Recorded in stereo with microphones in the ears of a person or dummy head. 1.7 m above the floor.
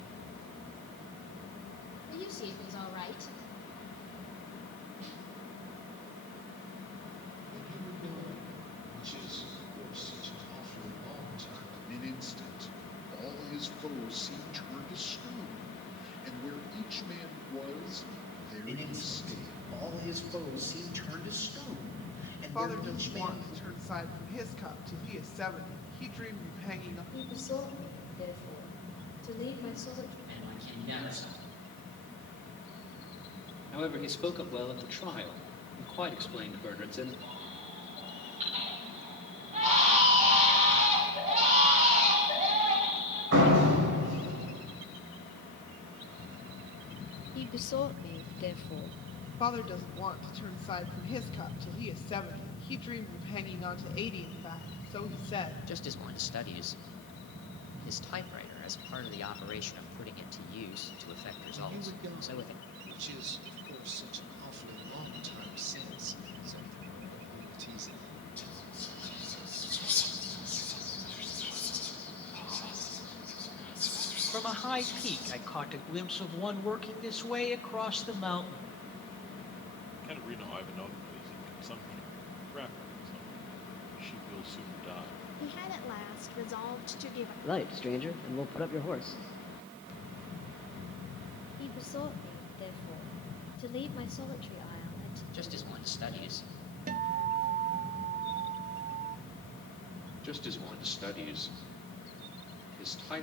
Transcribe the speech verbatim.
Will you see if he's all right? When you were born, which is, of course, such an awfully long time, in an instant, all his foes seemed turned to stone, and where each man was, there he stayed. All his foes seemed turned to stone, and Father didn't want to turn aside from his cup till he is seventy. He dreamed of hanging up. He besought me, therefore, to leave my solitude. And why can't he never stop? However, he spoke up well at the trial, and quite explained Bertrand's innocence. He besought me, therefore. Father doesn't want to turn aside from his cup till he is seventy. He dreamed of hanging on to eighty, in fact. So he said. Just as one studies his typewriter as part of the operation of putting it to use to effect results. So with it. Which is, of course, such an awfully long time since. So teasing. From a high peak, I caught a glimpse of one working this way across the mountain. Katerina Ivanovna is in consumption, rapid consumption. She will soon die. He had at last resolved to give up. Light, stranger, and we'll put up your horse. He besought me, therefore, to leave my solitary isle and... Just as one studies. Just as one studies his type.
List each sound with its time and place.
2.1 s a woman speaking: 30° left (ahead or behind), 2 m
5.0 s a snare drum: 40° right (ahead or behind), 3 m
7.5 s a man speaking: 25° right (ahead or behind), 9 m
11.8 s a man speaking: 5° right (ahead or behind), 3 m
18.6 s a man speaking: 20° right (ahead or behind), 6.5 m
22.6 s a woman speaking: 5° left (ahead or behind), 1.5 m
27.1 s a woman speaking: 20° left (ahead or behind), 6 m
30.2 s a man speaking: 65° right (ahead or behind), 9.5 m
33.7 s a man speaking: 5° left (ahead or behind), 3 m
37.2 s a baby crying: 35° right (ahead or behind), 9 m
43.3 s a door slam: 60° right (ahead or behind), 5 m
47.4 s a woman speaking: 50° left (ahead or behind), 0.9 m
49.4 s a woman speaking: 25° left (ahead or behind), 1.9 m
55.7 s a man speaking: 85° left, 1.0 m
61.5 s a man speaking: 65° right (ahead or behind), 1.8 m
68.4 s whispering: 10° left (ahead or behind), 2 m
74.3 s a man speaking: 5° left (ahead or behind), 1.3 m
80.0 s a man speaking: 5° right (ahead or behind), 1.6 m
85.4 s a woman speaking: 60° left (ahead or behind), 1.0 m
87.4 s a man speaking: 5° left (ahead or behind), 0.5 m
91.6 s a woman speaking: 25° left (ahead or behind), 1.0 m
95.3 s a man speaking: 80° left, 2.5 m
96.9 s a guitar: 35° right (ahead or behind), 0.5 m
100.2 s a man speaking: 5° right (ahead or behind), 4 m